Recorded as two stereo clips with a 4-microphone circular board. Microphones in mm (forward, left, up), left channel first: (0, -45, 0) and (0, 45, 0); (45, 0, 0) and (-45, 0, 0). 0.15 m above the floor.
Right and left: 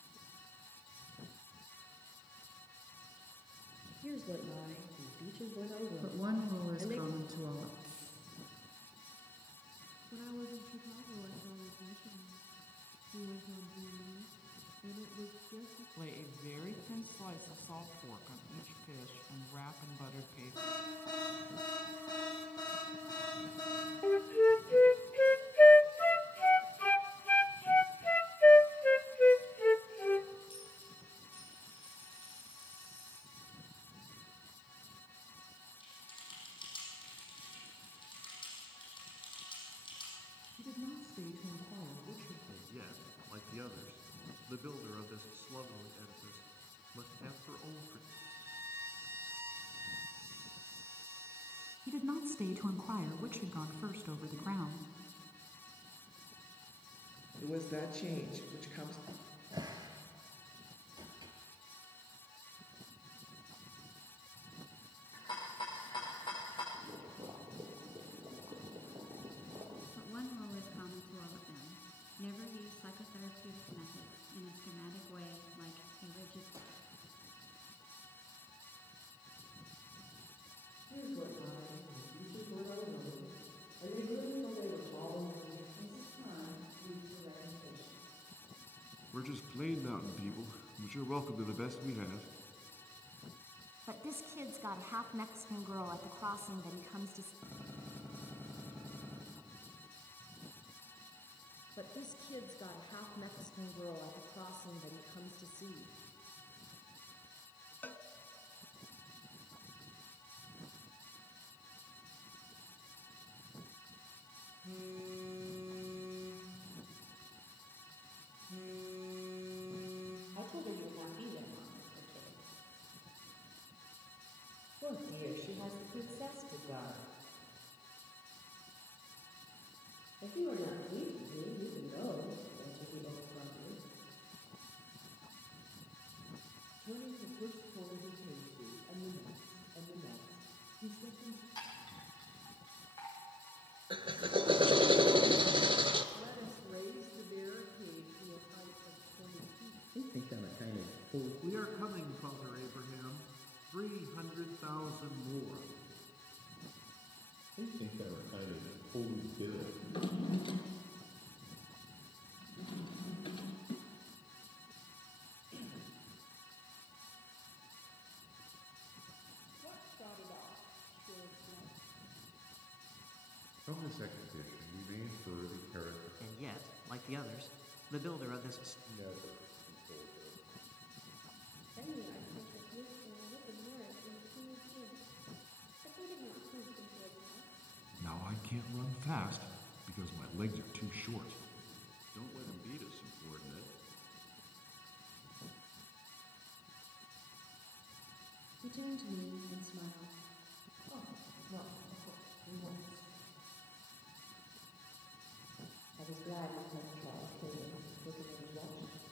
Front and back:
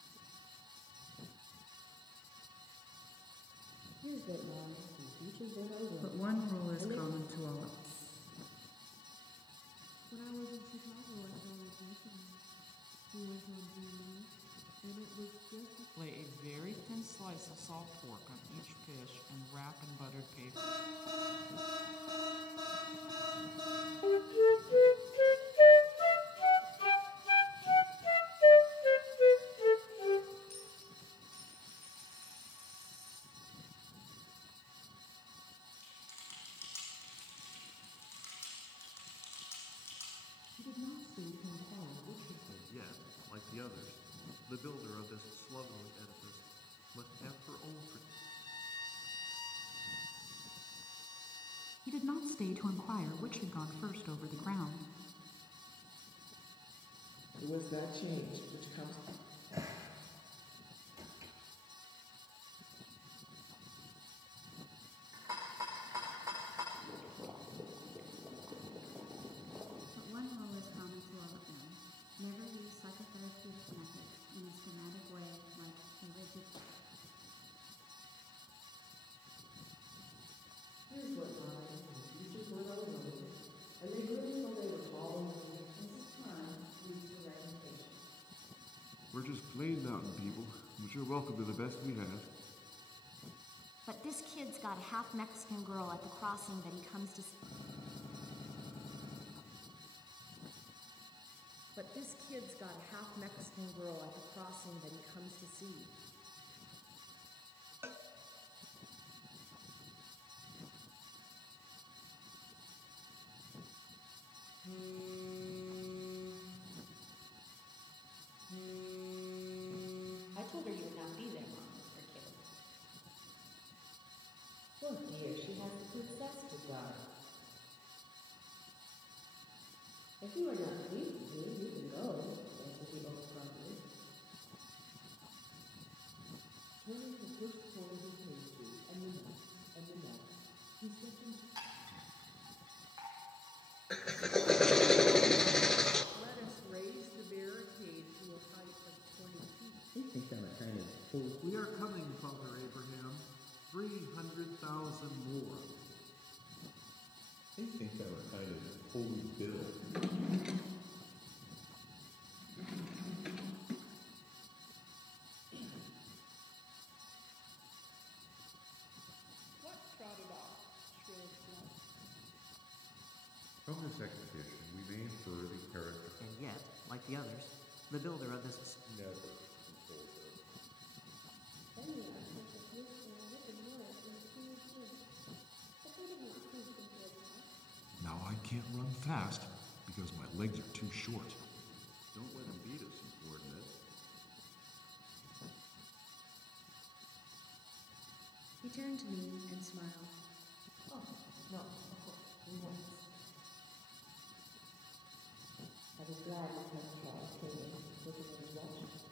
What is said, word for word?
Here's what lies and beaches that I will. But one rule is common to all. When I was in Chicago, I saw this missionary who went on duty, and it was just... Lay a very thin slice of salt pork on each fish and wrap in buttered paper. He did not state how hard it should be. Yet, like the others, the builder of this slovenly edifice must have her own critics. He did not stay to inquire which had gone first over the ground. It was that change which comes... We're just plain mountain people, but you're welcome to the best we have. But this kid's got a half Mexican girl at the crossing that he comes to... But this kid's got a half Mexican girl at the crossing that he comes to see. Oh dear, she has the princess to guard. If you are not pleased to do, you can go, answered the old promptly. Turning the first corner of his page and the next, and the next, he stepped into... Let us raise the barricade to a height of twenty feet. They think I'm a kind of fool. We are coming, Father Abraham. Three hundred thousand more. They think that we're kind of holy bill. What trotted off? From this exhibition, we may infer the character. And yet, like the others, the builder of this is never controlled her. Now I can't run fast because my legs are too short. Don't let him beat us, subordinate. He turned to me and smiled. Oh, no, of course, we won't. I was glad my friend Charles came in, looking at his watch.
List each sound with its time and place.
4.0 s a woman speaking: 170° left, 2.5 m
6.0 s a woman speaking: 60° left, 1.8 m
7.8 s a dropped coin: 10° left, 8.5 m
10.1 s a woman speaking: 30° left, 1.3 m
16.0 s a woman speaking: 110° right, 1.1 m
20.6 s an alarm: 140° right, 7 m
24.0 s a flute: 15° right, 0.5 m
30.5 s a dropped coin: 65° right, 9.5 m
35.8 s typing on a keyboard: 60° right, 6 m
40.6 s a woman speaking: straight ahead, 3 m
42.5 s a man speaking: 45° left, 1.4 m
48.1 s a violin: 30° left, 0.7 m
51.9 s a woman speaking: 60° left, 1.4 m
57.4 s a woman speaking: 10° right, 3.5 m
59.1 s a cupboard door: 130° left, 1.9 m
65.1 s a rattle: 125° right, 7 m
66.7 s boiling: 105° left, 2.5 m
70.0 s a woman speaking: 160° right, 1.6 m
76.5 s a gunshot: 40° left, 3 m
80.9 s a woman speaking: 55° right, 9 m
85.8 s a woman speaking: 50° left, 8.5 m
89.1 s a man speaking: straight ahead, 1.2 m
93.9 s a woman speaking: 100° left, 1.3 m
97.4 s a gunshot: 10° left, 7.5 m
101.8 s a woman speaking: 120° right, 2 m
107.8 s a cowbell: 145° right, 0.9 m
114.6 s a phone buzzing: 25° left, 3 m
120.3 s a woman speaking: 90° left, 4.5 m
124.8 s a woman speaking: 150° left, 5 m
130.2 s a woman speaking: 70° right, 6.5 m
136.8 s a woman speaking: 155° left, 3.5 m
141.6 s a chime: 135° right, 7 m
143.9 s a drill: 85° left, 1.1 m
146.1 s a woman speaking: 125° left, 3 m
149.9 s a man speaking: 40° left, 2 m
151.4 s a man speaking: 35° left, 1.7 m
157.6 s a man speaking: 60° left, 4 m
159.8 s a drawer: 100° right, 1.5 m
165.5 s throat clearing: 155° left, 3.5 m
169.6 s a woman speaking: 90° right, 3 m
173.7 s a man speaking: 55° left, 2 m
176.2 s a man speaking: 15° left, 1.1 m
178.9 s a man speaking: 125° left, 2.5 m
181.8 s a woman speaking: 160° left, 4.5 m
188.0 s a man speaking: 80° left, 1.5 m
192.1 s a man speaking: 165° right, 1.5 m
198.6 s a woman speaking: 90° left, 3 m
200.9 s a woman speaking: 70° left, 6.5 m
206.0 s a woman speaking: 140° right, 4.5 m